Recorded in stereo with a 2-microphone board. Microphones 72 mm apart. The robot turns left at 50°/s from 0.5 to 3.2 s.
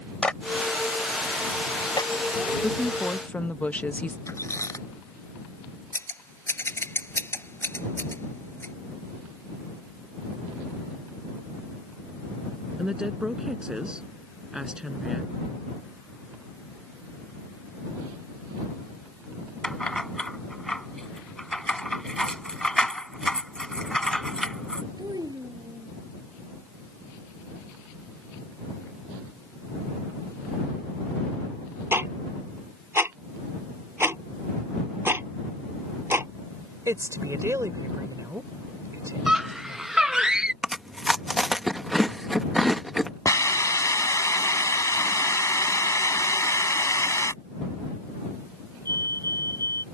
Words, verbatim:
Looking forth from the bushes, he's... And the dead Brokex is? Asked Henriette. It's to be a daily paper, you know.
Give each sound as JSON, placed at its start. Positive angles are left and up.
{"t": 0.2, "sound": "a clap", "side_deg": 10}
{"t": 2.6, "sound": "a woman speaking", "side_deg": 25}
{"t": 4.3, "sound": "a squeak", "side_deg": 40}
{"t": 5.9, "sound": "scissors", "side_deg": 35}
{"t": 12.8, "sound": "a woman speaking", "side_deg": -10}
{"t": 19.6, "sound": "keys jangling", "side_deg": 10}
{"t": 25.0, "sound": "a child speaking", "side_deg": -65}
{"t": 31.9, "sound": "ticking", "side_deg": -30}
{"t": 36.9, "sound": "a woman speaking", "side_deg": -45}
{"t": 39.3, "sound": "a scream", "side_deg": -10}
{"t": 40.6, "sound": "chewing", "side_deg": -5}
{"t": 43.2, "sound": "a hiss", "side_deg": 45}
{"t": 48.9, "sound": "a fire alarm", "side_deg": -65}